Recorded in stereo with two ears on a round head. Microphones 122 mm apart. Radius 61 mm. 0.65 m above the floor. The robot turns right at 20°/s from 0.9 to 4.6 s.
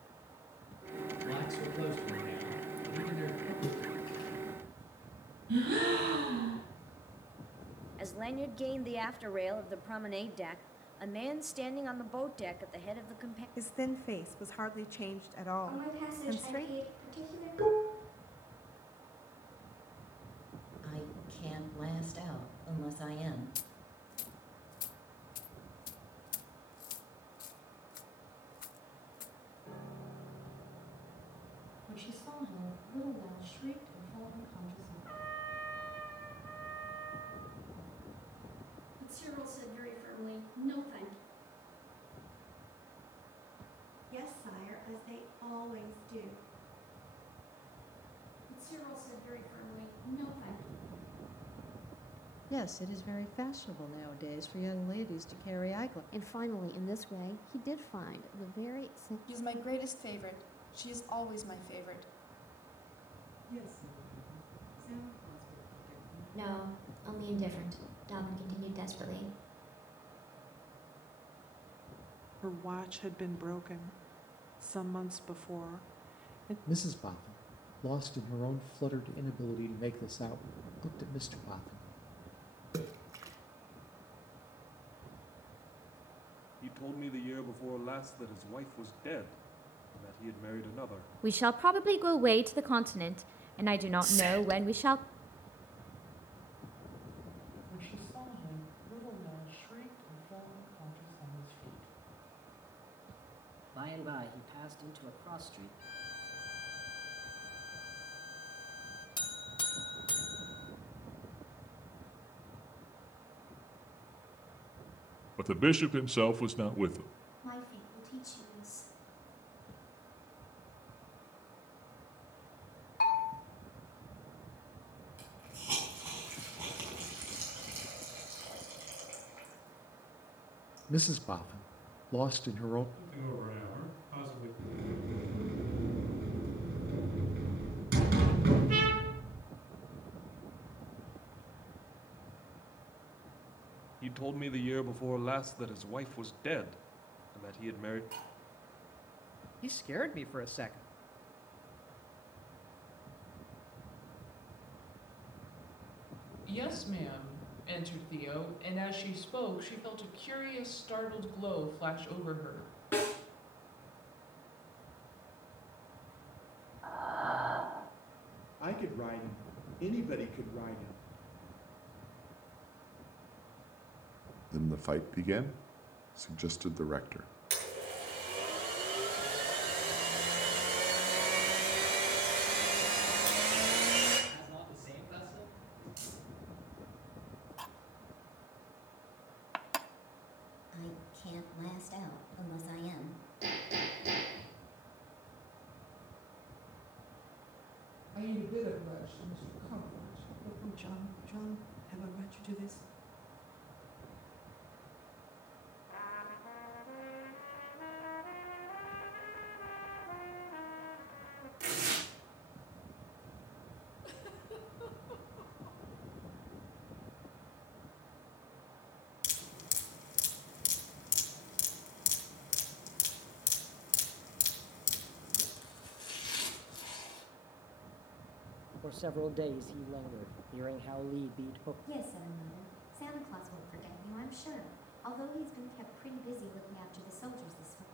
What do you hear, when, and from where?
1.2 s a man speaking: 150° left, 9 m; by 3.5 s 165° right, 9 m
3.6 s a splash: 45° left (ahead or behind), 5 m; by 4.3 s 35° left (ahead or behind), 5 m
5.5 s a gasp: 75° right (ahead or behind), 8 m
8.0 s a woman speaking: centre (ahead or behind), 0.8 m
13.6 s a woman speaking: 20° left (ahead or behind), 0.8 m
15.7 s a woman speaking: 30° right (ahead or behind), 5.5 m
17.6 s dishes clattering: 85° right, 6 m
20.8 s a woman speaking: 10° left (ahead or behind), 3.5 m
23.6 s a dropped coin: 65° left (ahead or behind), 0.7 m
29.6 s a piano: 20° left (ahead or behind), 6.5 m
31.9 s a woman speaking: centre (ahead or behind), 7.5 m
35.0 s a trumpet: 10° left (ahead or behind), 6 m
39.0 s a woman speaking: 55° right (ahead or behind), 10 m
44.1 s a woman speaking: 45° right (ahead or behind), 8 m
48.5 s a woman speaking: 55° left (ahead or behind), 6 m
52.5 s a woman speaking: 25° left (ahead or behind), 0.8 m
56.1 s a woman speaking: 20° left (ahead or behind), 0.6 m
59.3 s a woman speaking: 30° left (ahead or behind), 1.4 m
63.5 s a woman speaking: 75° right (ahead or behind), 9 m
66.3 s a woman speaking: 25° right (ahead or behind), 3 m
72.4 s a woman speaking: 10° right (ahead or behind), 0.8 m
76.7 s a man speaking: 35° left (ahead or behind), 0.6 m
82.7 s a splash: 25° right (ahead or behind), 1.8 m
86.6 s a man speaking: 20° left (ahead or behind), 0.9 m
91.2 s a woman speaking: 15° right (ahead or behind), 0.5 m
94.0 s whispering: 60° right (ahead or behind), 1.3 m
97.7 s a woman speaking: 15° left (ahead or behind), 4 m
103.8 s a man speaking: 30° right (ahead or behind), 1.4 m
105.8 s a violin: 65° left (ahead or behind), 3.5 m
109.2 s a buzzer: 40° left (ahead or behind), 1.9 m
115.4 s a man speaking: 5° right (ahead or behind), 0.7 m
117.4 s a woman speaking: 25° left (ahead or behind), 5 m
123.0 s a bell: 65° left (ahead or behind), 3.5 m
125.2 s a hiss: 15° right (ahead or behind), 6.5 m
130.9 s a man speaking: 10° left (ahead or behind), 0.6 m
132.9 s a man speaking: 70° right (ahead or behind), 6 m
134.6 s a sliding door: 85° right, 5 m
138.7 s a trumpet: 60° right (ahead or behind), 10 m
144.0 s a man speaking: 10° left (ahead or behind), 0.8 m
148.1 s cutlery clinking: 80° right, 3.5 m
149.6 s a man speaking: 10° left (ahead or behind), 0.7 m
156.5 s a woman speaking: 35° left (ahead or behind), 3.5 m
162.9 s a snare drum: 15° left (ahead or behind), 7 m
166.8 s breathing: 5° right (ahead or behind), 1.1 m
168.6 s a man speaking: 50° left (ahead or behind), 1.6 m
174.5 s a man speaking: 20° right (ahead or behind), 0.7 m
177.5 s a blender: 50° right (ahead or behind), 9 m
184.3 s a man speaking: 65° right (ahead or behind), 7.5 m
186.0 s crumpling: 75° right (ahead or behind), 8 m
187.6 s cutlery clinking: centre (ahead or behind), 0.5 m
190.7 s a woman speaking: 60° left (ahead or behind), 3 m
193.4 s hammering: 50° right (ahead or behind), 8.5 m
198.2 s a woman speaking: 35° right (ahead or behind), 3 m
200.6 s a man speaking: 5° left (ahead or behind), 5 m
205.9 s a trumpet: 55° left (ahead or behind), 1.4 m
211.6 s tearing paper: 60° right (ahead or behind), 9.5 m
214.0 s a giggle: 35° left (ahead or behind), 2.5 m
219.2 s dripping: 65° left (ahead or behind), 2.5 m
225.6 s chopping: 35° left (ahead or behind), 3 m
228.8 s a man speaking: 35° right (ahead or behind), 0.6 m
231.9 s a woman speaking: 25° left (ahead or behind), 5.5 m